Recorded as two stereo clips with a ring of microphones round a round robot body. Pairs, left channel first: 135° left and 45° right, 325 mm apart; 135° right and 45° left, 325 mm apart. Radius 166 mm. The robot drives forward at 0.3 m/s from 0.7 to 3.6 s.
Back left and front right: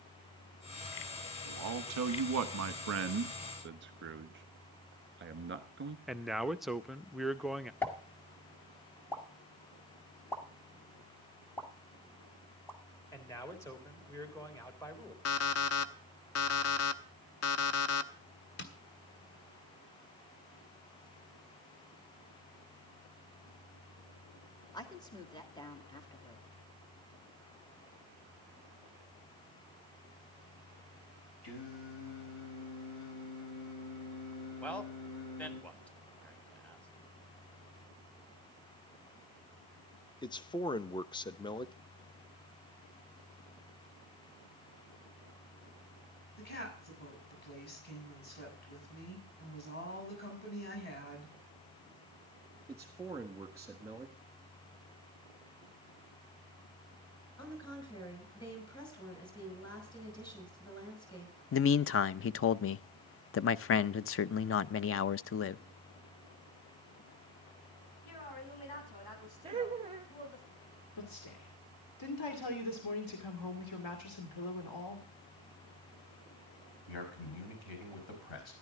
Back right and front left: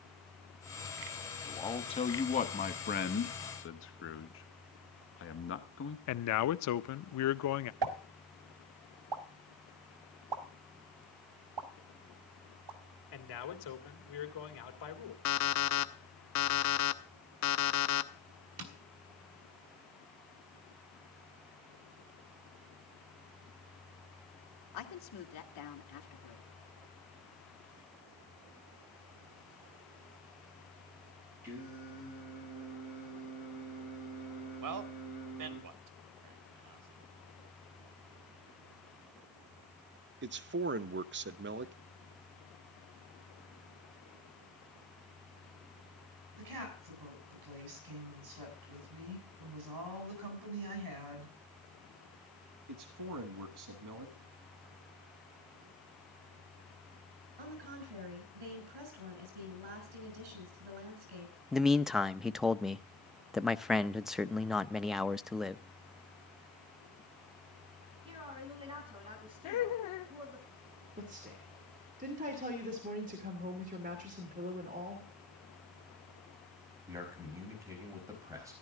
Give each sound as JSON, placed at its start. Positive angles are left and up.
{"t": 1.4, "sound": "a man speaking", "azimuth_deg": -60, "distance_m": 1.4}
{"t": 6.1, "sound": "a man speaking", "azimuth_deg": -135, "distance_m": 0.5}
{"t": 7.8, "sound": "a pop", "azimuth_deg": 50, "distance_m": 1.9}
{"t": 13.1, "sound": "a man speaking", "azimuth_deg": -145, "distance_m": 3.0}
{"t": 15.2, "sound": "an alarm clock", "azimuth_deg": -175, "distance_m": 0.8}
{"t": 18.6, "sound": "tapping", "azimuth_deg": 80, "distance_m": 1.9}
{"t": 24.7, "sound": "a woman speaking", "azimuth_deg": -150, "distance_m": 2.0}
{"t": 31.4, "sound": "singing", "azimuth_deg": 130, "distance_m": 6.0}
{"t": 34.6, "sound": "a man speaking", "azimuth_deg": 50, "distance_m": 1.4}
{"t": 40.2, "sound": "a man speaking", "azimuth_deg": 70, "distance_m": 0.6}
{"t": 46.4, "sound": "a woman speaking", "azimuth_deg": 75, "distance_m": 7.5}
{"t": 52.7, "sound": "a man speaking", "azimuth_deg": 35, "distance_m": 1.5}
{"t": 57.4, "sound": "a woman speaking", "azimuth_deg": 60, "distance_m": 5.5}
{"t": 61.5, "sound": "a man speaking", "azimuth_deg": 130, "distance_m": 0.5}
{"t": 68.0, "sound": "a woman speaking", "azimuth_deg": 120, "distance_m": 6.5}
{"t": 69.4, "sound": "laughter", "azimuth_deg": -115, "distance_m": 0.8}
{"t": 71.0, "sound": "a woman speaking", "azimuth_deg": 110, "distance_m": 2.5}
{"t": 76.9, "sound": "a man speaking", "azimuth_deg": 125, "distance_m": 4.5}